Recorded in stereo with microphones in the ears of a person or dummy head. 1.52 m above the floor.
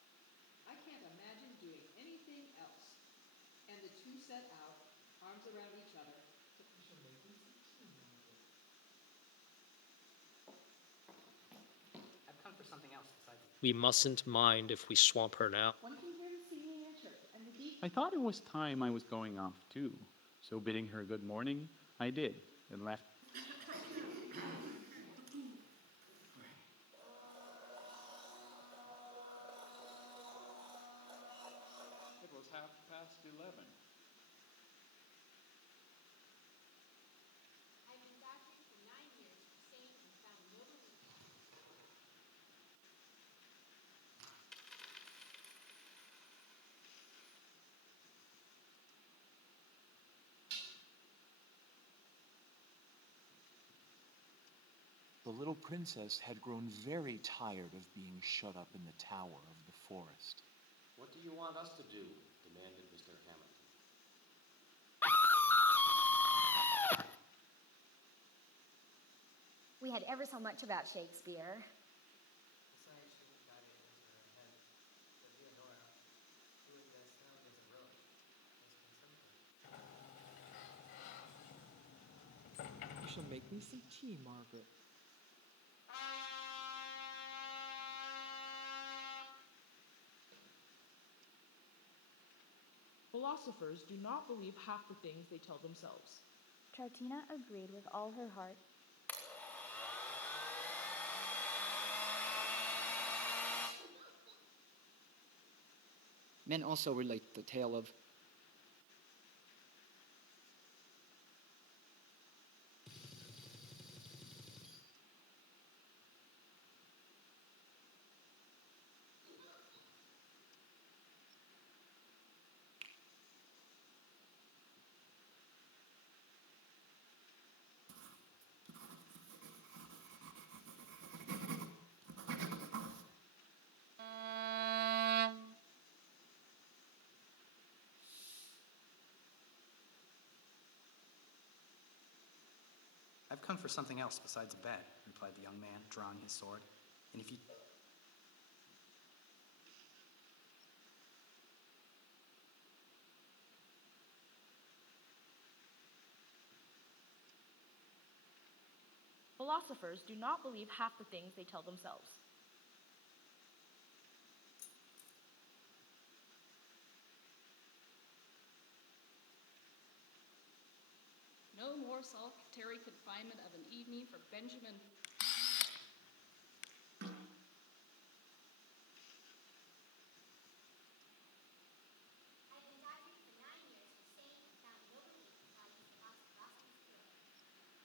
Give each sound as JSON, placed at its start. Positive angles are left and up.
{"t": 0.7, "sound": "a woman speaking", "side_deg": 50, "distance_m": 3.5}
{"t": 6.7, "sound": "a woman speaking", "side_deg": -25, "distance_m": 7.5}
{"t": 10.5, "sound": "running footsteps", "side_deg": 0, "distance_m": 10.0}
{"t": 12.3, "sound": "a man speaking", "side_deg": 5, "distance_m": 4.5}
{"t": 13.6, "sound": "a man speaking", "side_deg": 40, "distance_m": 0.6}
{"t": 15.8, "sound": "a woman speaking", "side_deg": -25, "distance_m": 4.0}
{"t": 17.8, "sound": "a man speaking", "side_deg": 5, "distance_m": 0.5}
{"t": 23.2, "sound": "throat clearing", "side_deg": -45, "distance_m": 5.5}
{"t": 26.9, "sound": "a blender", "side_deg": -20, "distance_m": 6.5}
{"t": 32.2, "sound": "a man speaking", "side_deg": 35, "distance_m": 3.0}
{"t": 37.9, "sound": "a woman speaking", "side_deg": 60, "distance_m": 5.0}
{"t": 41.0, "sound": "writing", "side_deg": -75, "distance_m": 9.5}
{"t": 44.5, "sound": "a dropped coin", "side_deg": 0, "distance_m": 1.6}
{"t": 50.5, "sound": "dishes clattering", "side_deg": -55, "distance_m": 8.0}
{"t": 55.2, "sound": "a man speaking", "side_deg": -20, "distance_m": 0.8}
{"t": 61.0, "sound": "a man speaking", "side_deg": -20, "distance_m": 4.0}
{"t": 65.0, "sound": "a scream", "side_deg": 5, "distance_m": 1.3}
{"t": 69.8, "sound": "a woman speaking", "side_deg": -15, "distance_m": 1.2}
{"t": 72.7, "sound": "a man speaking", "side_deg": 70, "distance_m": 7.5}
{"t": 79.6, "sound": "a sliding door", "side_deg": 50, "distance_m": 1.9}
{"t": 83.0, "sound": "a woman speaking", "side_deg": -25, "distance_m": 0.9}
{"t": 85.9, "sound": "a trumpet", "side_deg": 65, "distance_m": 7.5}
{"t": 90.3, "sound": "a snare drum", "side_deg": -50, "distance_m": 7.5}
{"t": 93.1, "sound": "a woman speaking", "side_deg": 70, "distance_m": 1.4}
{"t": 96.7, "sound": "a woman speaking", "side_deg": 15, "distance_m": 1.1}
{"t": 99.1, "sound": "a blender", "side_deg": 10, "distance_m": 4.0}
{"t": 103.8, "sound": "a giggle", "side_deg": -30, "distance_m": 5.0}
{"t": 106.5, "sound": "a man speaking", "side_deg": -40, "distance_m": 0.5}
{"t": 112.9, "sound": "a gunshot", "side_deg": 0, "distance_m": 3.5}
{"t": 119.2, "sound": "a giggle", "side_deg": -30, "distance_m": 8.0}
{"t": 122.8, "sound": "a finger snap", "side_deg": -30, "distance_m": 2.5}
{"t": 127.9, "sound": "writing", "side_deg": -65, "distance_m": 2.5}
{"t": 134.0, "sound": "a violin", "side_deg": -45, "distance_m": 0.5}
{"t": 138.0, "sound": "a hiss", "side_deg": -5, "distance_m": 4.0}
{"t": 143.3, "sound": "a man speaking", "side_deg": 85, "distance_m": 2.0}
{"t": 147.5, "sound": "a cowbell", "side_deg": 40, "distance_m": 4.0}
{"t": 159.4, "sound": "a woman speaking", "side_deg": -5, "distance_m": 0.9}
{"t": 164.6, "sound": "keys jangling", "side_deg": 75, "distance_m": 4.0}
{"t": 171.5, "sound": "a woman speaking", "side_deg": 45, "distance_m": 2.5}
{"t": 175.0, "sound": "a camera shutter", "side_deg": 55, "distance_m": 2.0}
{"t": 177.0, "sound": "a snare drum", "side_deg": -50, "distance_m": 8.0}
{"t": 182.5, "sound": "a woman speaking", "side_deg": -50, "distance_m": 8.5}